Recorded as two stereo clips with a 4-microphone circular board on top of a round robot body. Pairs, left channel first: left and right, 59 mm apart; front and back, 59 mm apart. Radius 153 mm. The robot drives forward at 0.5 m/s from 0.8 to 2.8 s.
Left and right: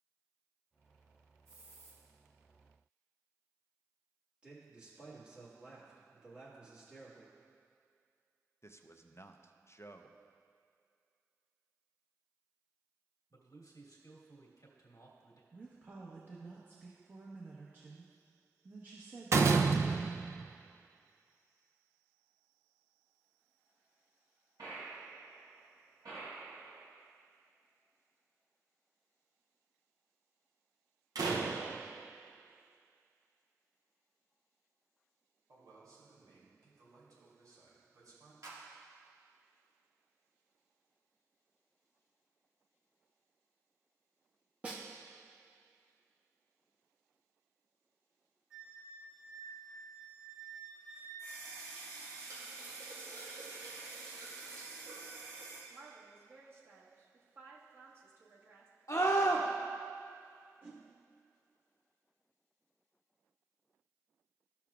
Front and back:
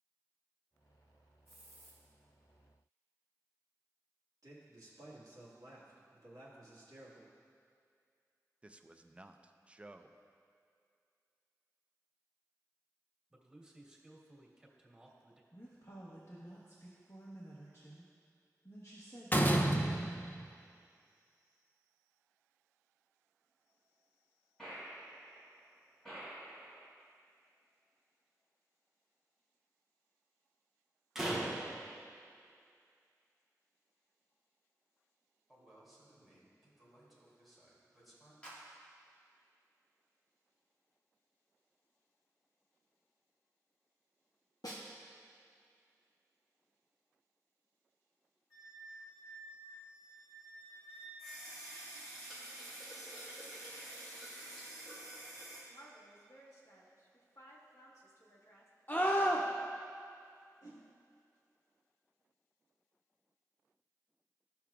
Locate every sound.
1.4 s a hiss: 60° right, 0.9 m; by 2.0 s 85° right, 0.8 m
4.4 s a man speaking: 165° right, 1.8 m
8.6 s a man speaking: 115° left, 0.6 m
13.3 s a man speaking: 105° left, 1.5 m
15.5 s a woman speaking: 35° right, 1.1 m
19.3 s a door slam: 60° right, 0.6 m
24.6 s a gunshot: 85° right, 2.5 m
31.1 s a door slam: 95° right, 0.9 m
35.5 s a man speaking: 90° right, 3 m
38.4 s a clap: 70° right, 1.8 m
44.6 s a snare drum: 20° right, 0.8 m
48.5 s a flute: 20° right, 2.5 m
51.2 s a running tap: 85° right, 2.5 m
55.7 s a woman speaking: 45° right, 1.5 m
58.9 s a scream: 60° left, 0.7 m
60.6 s a whoosh: 25° right, 1.5 m